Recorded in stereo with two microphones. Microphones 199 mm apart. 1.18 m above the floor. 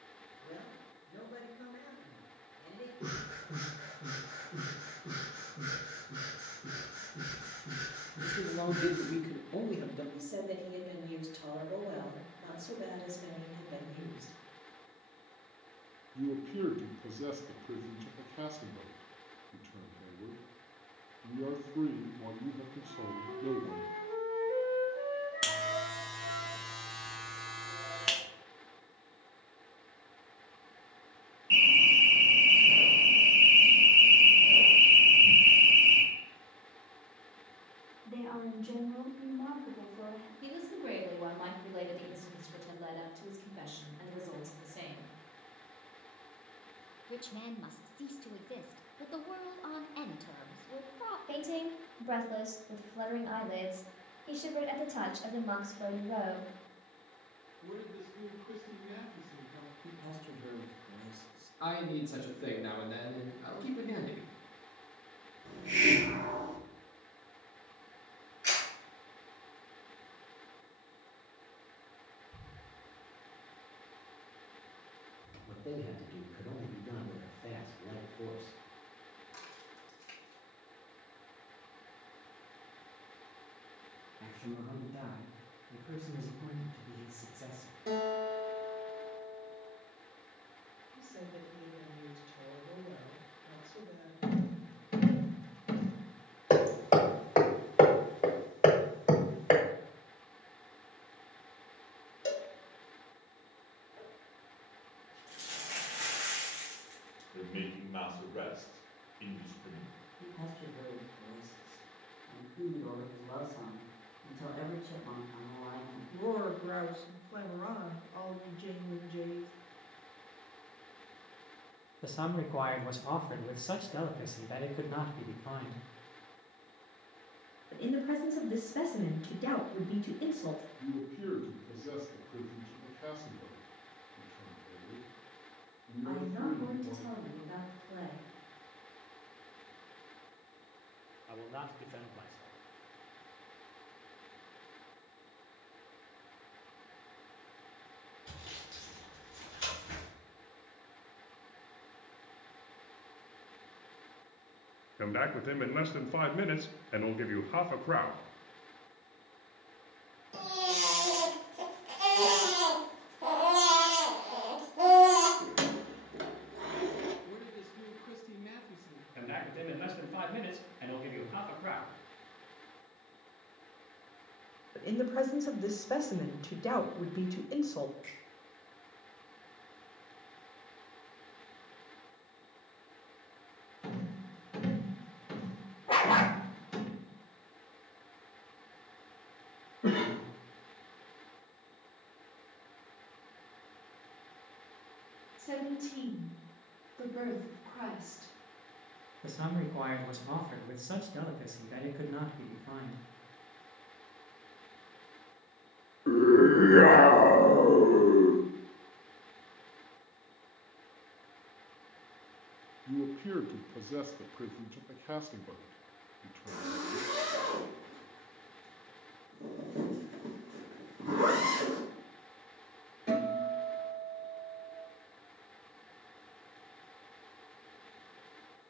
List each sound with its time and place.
0.4 s a man speaking: 60° left (ahead or behind), 1.6 m
3.0 s breathing: 25° right (ahead or behind), 2.5 m
8.2 s a man speaking: 50° left (ahead or behind), 1.2 m
10.1 s a woman speaking: 50° right (ahead or behind), 2.5 m
16.1 s a man speaking: 35° right (ahead or behind), 0.7 m
22.9 s a flute: 50° right (ahead or behind), 1.8 m
25.4 s a buzzer: centre (ahead or behind), 0.6 m
31.5 s an alarm: 75° right (ahead or behind), 4 m
38.0 s a woman speaking: 5° left (ahead or behind), 2.5 m
40.4 s a woman speaking: 30° right (ahead or behind), 2.5 m
47.1 s a woman speaking: 25° left (ahead or behind), 0.6 m
51.3 s a woman speaking: 35° right (ahead or behind), 1.2 m
57.6 s a man speaking: 75° right (ahead or behind), 3 m
59.8 s a man speaking: 50° right (ahead or behind), 1.0 m
61.6 s a man speaking: 60° left (ahead or behind), 1.4 m
65.5 s a hiss: 70° right (ahead or behind), 1.5 m
68.4 s a camera shutter: 60° right (ahead or behind), 4 m
72.3 s a thud: 65° right (ahead or behind), 2 m
75.5 s a man speaking: 10° left (ahead or behind), 2.5 m
79.3 s a crack: 20° left (ahead or behind), 2.5 m
84.2 s a man speaking: 35° right (ahead or behind), 1.1 m
87.9 s a guitar: 55° right (ahead or behind), 1.0 m
90.9 s a woman speaking: 75° right (ahead or behind), 4 m
94.2 s a rattle: 50° left (ahead or behind), 1.3 m
96.5 s hammering: 40° left (ahead or behind), 1.3 m
102.2 s a cowbell: 75° left (ahead or behind), 0.6 m
104.0 s crumpling: 35° right (ahead or behind), 2.5 m
107.3 s a man speaking: 40° left (ahead or behind), 2 m
110.2 s a man speaking: 25° left (ahead or behind), 3 m
116.1 s a woman speaking: 85° left, 1.2 m
122.0 s a man speaking: 25° left (ahead or behind), 1.0 m
127.7 s a woman speaking: 85° left, 1.1 m
130.8 s a man speaking: 15° left (ahead or behind), 1.9 m
136.0 s a woman speaking: 75° right (ahead or behind), 2 m
141.3 s a man speaking: 10° right (ahead or behind), 0.9 m
148.3 s sawing: 80° right, 2.5 m
155.0 s a man speaking: 75° left (ahead or behind), 0.5 m
160.3 s a baby crying: 35° right (ahead or behind), 1.3 m
165.4 s keys jangling: 85° right, 0.6 m
167.2 s a man speaking: 50° left (ahead or behind), 1.1 m
169.2 s a man speaking: 55° right (ahead or behind), 1.6 m
174.8 s a woman speaking: 15° left (ahead or behind), 0.8 m
178.0 s a finger snap: 85° right, 3.5 m
183.8 s a rattle: centre (ahead or behind), 2.5 m
185.9 s a dog barking: 25° left (ahead or behind), 0.7 m
189.8 s a cough: 70° left (ahead or behind), 0.7 m
195.4 s a woman speaking: 20° right (ahead or behind), 3 m
199.2 s a man speaking: 80° right, 0.9 m
206.1 s a scream: 50° left (ahead or behind), 0.6 m
212.9 s a man speaking: 10° right (ahead or behind), 0.6 m
216.5 s a zipper: 70° right (ahead or behind), 1.8 m
223.1 s a guitar: 55° right (ahead or behind), 3.5 m